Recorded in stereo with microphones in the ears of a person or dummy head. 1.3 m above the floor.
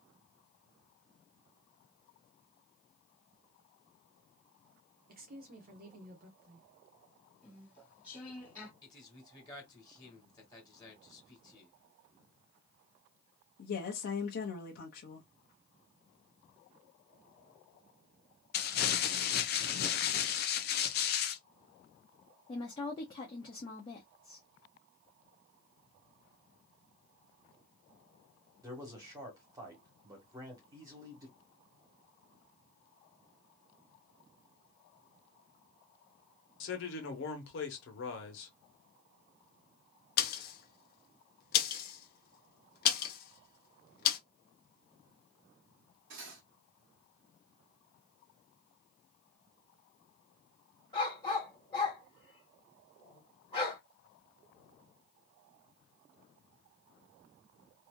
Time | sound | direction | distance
5.1 | a woman speaking | 45° right (ahead or behind) | 0.9 m
7.4 | chewing | 10° left (ahead or behind) | 1.7 m
8.8 | a man speaking | 15° left (ahead or behind) | 1.6 m
13.6 | a woman speaking | 70° left (ahead or behind) | 0.9 m
18.5 | crumpling | 50° left (ahead or behind) | 0.5 m
22.5 | a woman speaking | 20° left (ahead or behind) | 0.7 m
28.6 | a man speaking | 15° right (ahead or behind) | 1.3 m
36.6 | a man speaking | 70° left (ahead or behind) | 1.3 m
40.2 | a pop | 60° left (ahead or behind) | 0.8 m
46.1 | cutlery clinking | 60° right (ahead or behind) | 1.2 m
50.9 | a dog barking | 30° left (ahead or behind) | 1.4 m